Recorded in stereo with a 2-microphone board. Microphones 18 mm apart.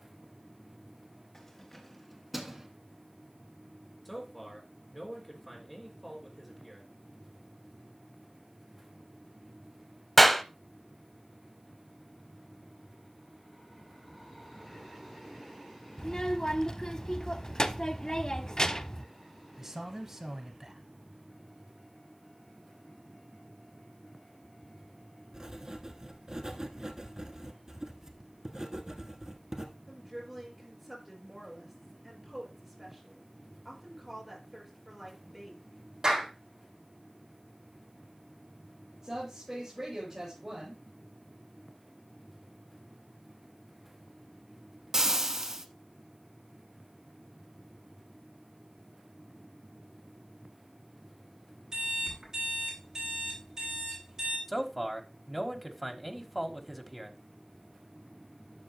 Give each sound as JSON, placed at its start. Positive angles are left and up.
{"t": 1.3, "sound": "keys jangling", "side_deg": 35, "distance_m": 2.5}
{"t": 4.0, "sound": "a man speaking", "side_deg": 10, "distance_m": 4.0}
{"t": 10.2, "sound": "a clap", "side_deg": 10, "distance_m": 0.8}
{"t": 16.0, "sound": "a child speaking", "side_deg": 40, "distance_m": 0.7}
{"t": 19.6, "sound": "a man speaking", "side_deg": -30, "distance_m": 1.1}
{"t": 25.3, "sound": "writing", "side_deg": -30, "distance_m": 1.4}
{"t": 29.9, "sound": "a woman speaking", "side_deg": 0, "distance_m": 4.5}
{"t": 36.0, "sound": "a clap", "side_deg": -35, "distance_m": 7.5}
{"t": 39.0, "sound": "a woman speaking", "side_deg": -25, "distance_m": 5.5}
{"t": 44.9, "sound": "frying", "side_deg": -25, "distance_m": 1.0}
{"t": 51.7, "sound": "an alarm clock", "side_deg": -30, "distance_m": 9.0}
{"t": 54.5, "sound": "a man speaking", "side_deg": 10, "distance_m": 1.3}